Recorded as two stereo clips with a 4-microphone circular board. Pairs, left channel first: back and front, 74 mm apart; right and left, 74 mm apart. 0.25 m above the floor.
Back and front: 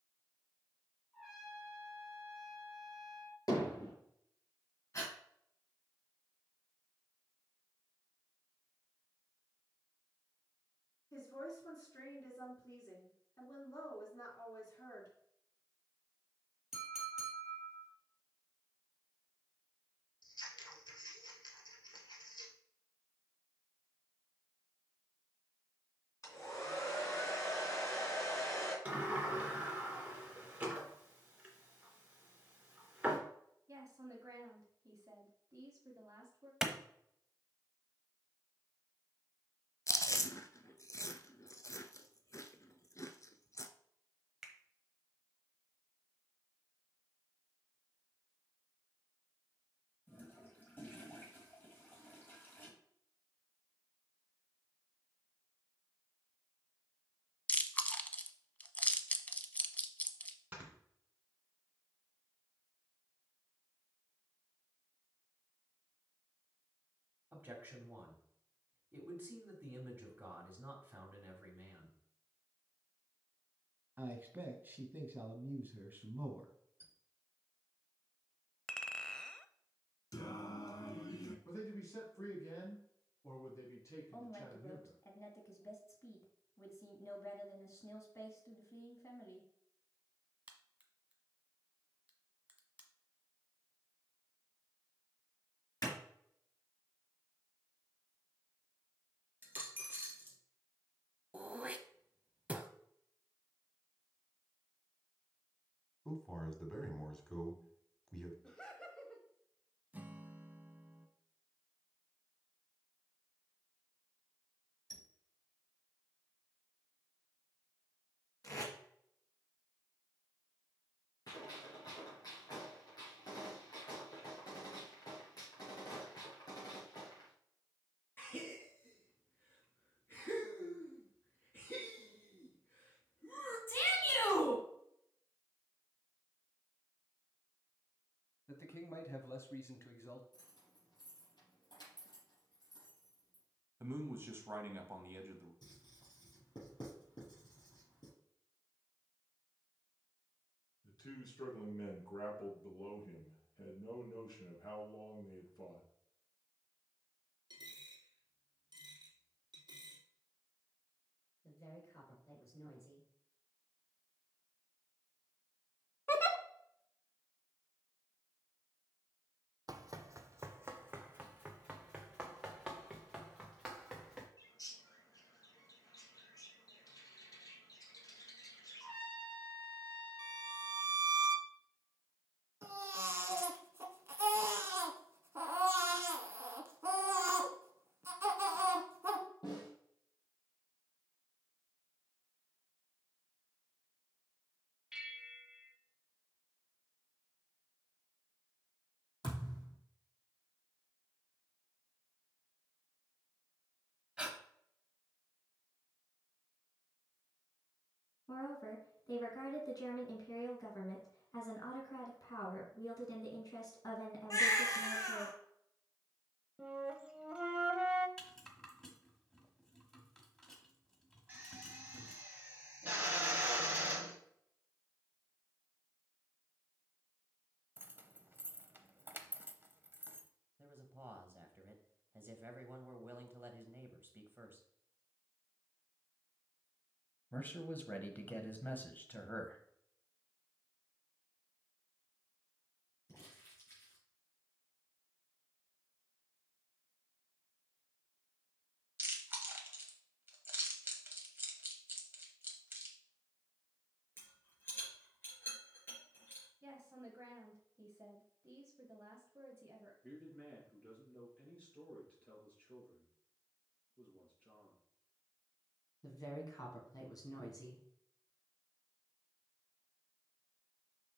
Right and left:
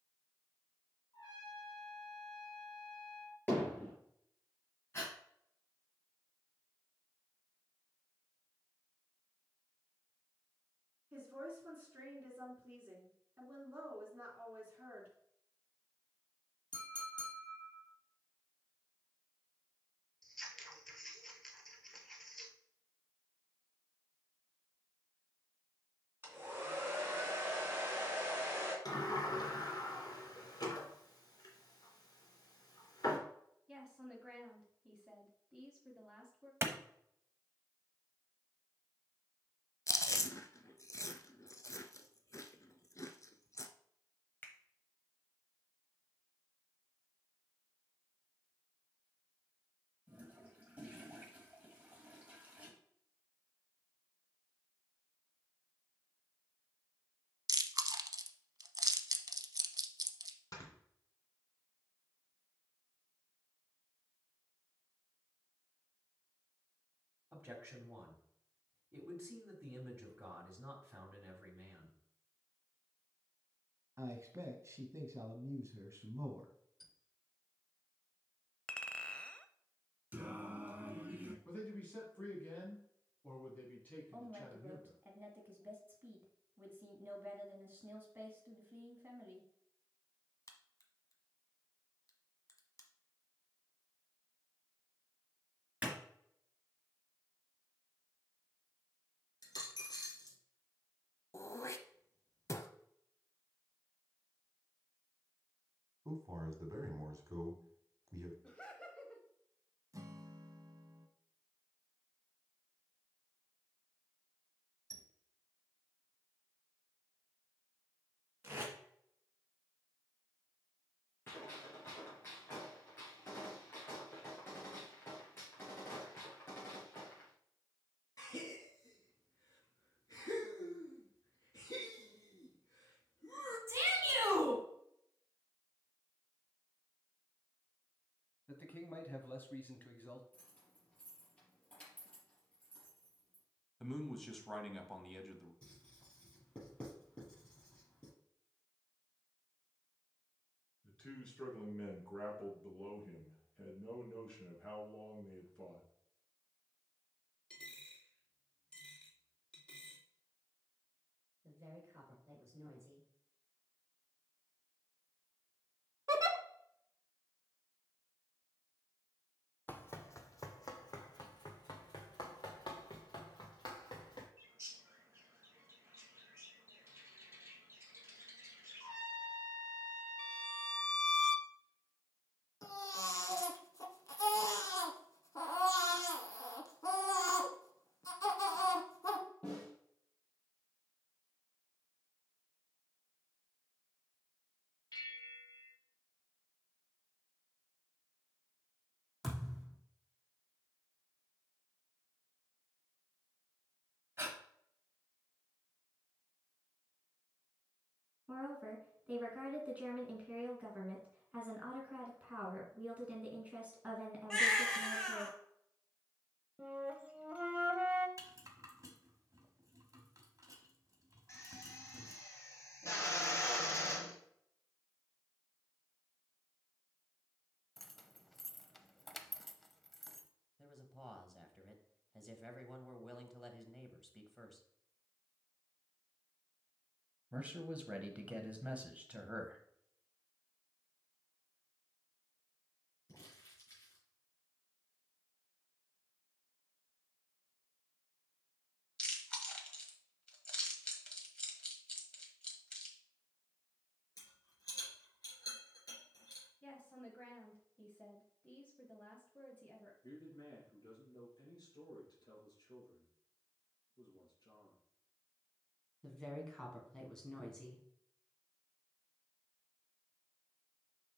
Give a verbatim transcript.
His voice when strained is unpleasing, and when low is not always heard. Yes, on the ground, he said. These were the last words. Objection one. It would seem that the image of God is not found in every man. I expect she thinks I'll amuse her some more. Were they to be set free again, or would they be taken to Chattanooga? At Natick's best speed, which seemed no better than a snail's pace to the fleeing family. So far as the Barrymores go, we have... That the king might have less reason to exult. The moon was just riding up on the edge of the... The two struggling men grappled below him, had no notion of how long they had fought. The very copper plate was noisy. Moreover, they regarded the German imperial government as an autocratic power wielded in the interest of an ambitious military. There was a pause after it, as if everyone were willing to let his neighbor speak first. Mercer was ready to get his message to her. Yes, on the ground, he said. These were the last words he ever... Bearded man who doesn't know any story to tell his children was once John. The very copper plate was noisy.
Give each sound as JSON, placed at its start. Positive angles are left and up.
{"t": 1.1, "sound": "a trumpet", "azimuth_deg": -90, "distance_m": 4.5}
{"t": 3.5, "sound": "hammering", "azimuth_deg": -155, "distance_m": 4.0}
{"t": 4.9, "sound": "breathing", "azimuth_deg": -140, "distance_m": 3.5}
{"t": 11.1, "sound": "a woman speaking", "azimuth_deg": 150, "distance_m": 3.0}
{"t": 16.7, "sound": "a clink", "azimuth_deg": -85, "distance_m": 3.5}
{"t": 20.2, "sound": "scissors", "azimuth_deg": -175, "distance_m": 1.4}
{"t": 26.2, "sound": "a hair dryer", "azimuth_deg": 145, "distance_m": 2.5}
{"t": 28.9, "sound": "a sliding door", "azimuth_deg": -70, "distance_m": 2.5}
{"t": 33.7, "sound": "a woman speaking", "azimuth_deg": 15, "distance_m": 1.5}
{"t": 36.6, "sound": "a clap", "azimuth_deg": 80, "distance_m": 0.9}
{"t": 39.9, "sound": "chewing", "azimuth_deg": -135, "distance_m": 0.6}
{"t": 44.4, "sound": "a finger snap", "azimuth_deg": -80, "distance_m": 1.3}
{"t": 50.1, "sound": "a toilet flushing", "azimuth_deg": 145, "distance_m": 1.9}
{"t": 57.5, "sound": "chewing", "azimuth_deg": 110, "distance_m": 0.6}
{"t": 60.5, "sound": "snoring", "azimuth_deg": -65, "distance_m": 2.5}
{"t": 67.3, "sound": "a man speaking", "azimuth_deg": 40, "distance_m": 1.7}
{"t": 74.0, "sound": "a man speaking", "azimuth_deg": 55, "distance_m": 1.6}
{"t": 76.8, "sound": "a squeak", "azimuth_deg": -5, "distance_m": 0.8}
{"t": 78.7, "sound": "a clink", "azimuth_deg": -125, "distance_m": 0.5}
{"t": 80.1, "sound": "singing", "azimuth_deg": 155, "distance_m": 1.0}
{"t": 81.5, "sound": "a man speaking", "azimuth_deg": -155, "distance_m": 2.5}
{"t": 84.1, "sound": "a woman speaking", "azimuth_deg": 145, "distance_m": 2.0}
{"t": 90.5, "sound": "a crack", "azimuth_deg": -70, "distance_m": 1.2}
{"t": 95.8, "sound": "a clap", "azimuth_deg": 160, "distance_m": 3.5}
{"t": 99.4, "sound": "a dropped coin", "azimuth_deg": -65, "distance_m": 1.5}
{"t": 101.3, "sound": "throat clearing", "azimuth_deg": -65, "distance_m": 0.7}
{"t": 106.0, "sound": "a man speaking", "azimuth_deg": 105, "distance_m": 1.6}
{"t": 108.4, "sound": "laughter", "azimuth_deg": -130, "distance_m": 1.1}
{"t": 109.9, "sound": "a guitar", "azimuth_deg": 65, "distance_m": 0.8}
{"t": 114.9, "sound": "a squeak", "azimuth_deg": 95, "distance_m": 0.9}
{"t": 118.4, "sound": "tape being pulled", "azimuth_deg": 145, "distance_m": 2.0}
{"t": 121.3, "sound": "a gunshot", "azimuth_deg": -145, "distance_m": 4.0}
{"t": 128.2, "sound": "a gasp", "azimuth_deg": -120, "distance_m": 4.5}
{"t": 133.7, "sound": "a shout", "azimuth_deg": 130, "distance_m": 2.5}
{"t": 138.5, "sound": "a man speaking", "azimuth_deg": -145, "distance_m": 1.4}
{"t": 140.3, "sound": "keys jangling", "azimuth_deg": -160, "distance_m": 3.5}
{"t": 143.8, "sound": "a man speaking", "azimuth_deg": -5, "distance_m": 1.4}
{"t": 145.6, "sound": "writing", "azimuth_deg": -165, "distance_m": 4.5}
{"t": 150.8, "sound": "a man speaking", "azimuth_deg": -165, "distance_m": 3.5}
{"t": 157.5, "sound": "a dropped coin", "azimuth_deg": -10, "distance_m": 1.8}
{"t": 161.4, "sound": "a woman speaking", "azimuth_deg": 140, "distance_m": 3.0}
{"t": 166.1, "sound": "a giggle", "azimuth_deg": 120, "distance_m": 0.9}
{"t": 169.7, "sound": "running footsteps", "azimuth_deg": -25, "distance_m": 0.7}
{"t": 174.4, "sound": "a bird", "azimuth_deg": 145, "distance_m": 1.5}
{"t": 178.8, "sound": "a trumpet", "azimuth_deg": -115, "distance_m": 2.5}
{"t": 180.2, "sound": "a violin", "azimuth_deg": -10, "distance_m": 0.5}
{"t": 182.6, "sound": "a baby crying", "azimuth_deg": -55, "distance_m": 1.2}
{"t": 189.4, "sound": "a snare drum", "azimuth_deg": -160, "distance_m": 3.5}
{"t": 194.9, "sound": "a bell", "azimuth_deg": -80, "distance_m": 0.6}
{"t": 199.2, "sound": "a thud", "azimuth_deg": 180, "distance_m": 3.5}
{"t": 204.2, "sound": "breathing", "azimuth_deg": 70, "distance_m": 1.4}
{"t": 208.3, "sound": "a woman speaking", "azimuth_deg": 160, "distance_m": 2.5}
{"t": 214.3, "sound": "a baby crying", "azimuth_deg": -170, "distance_m": 1.5}
{"t": 216.6, "sound": "a flute", "azimuth_deg": 60, "distance_m": 0.8}
{"t": 218.2, "sound": "a rattle", "azimuth_deg": 100, "distance_m": 1.3}
{"t": 221.3, "sound": "a drill", "azimuth_deg": -60, "distance_m": 1.5}
{"t": 227.8, "sound": "keys jangling", "azimuth_deg": -5, "distance_m": 0.7}
{"t": 230.6, "sound": "a man speaking", "azimuth_deg": -5, "distance_m": 1.3}
{"t": 237.3, "sound": "a man speaking", "azimuth_deg": 145, "distance_m": 1.1}
{"t": 243.1, "sound": "crumpling", "azimuth_deg": -135, "distance_m": 4.0}
{"t": 249.0, "sound": "chewing", "azimuth_deg": -30, "distance_m": 1.5}
{"t": 254.2, "sound": "a rattle", "azimuth_deg": -120, "distance_m": 4.0}
{"t": 256.6, "sound": "a woman speaking", "azimuth_deg": -30, "distance_m": 1.3}
{"t": 260.0, "sound": "a man speaking", "azimuth_deg": -110, "distance_m": 4.0}
{"t": 266.0, "sound": "a woman speaking", "azimuth_deg": -170, "distance_m": 2.5}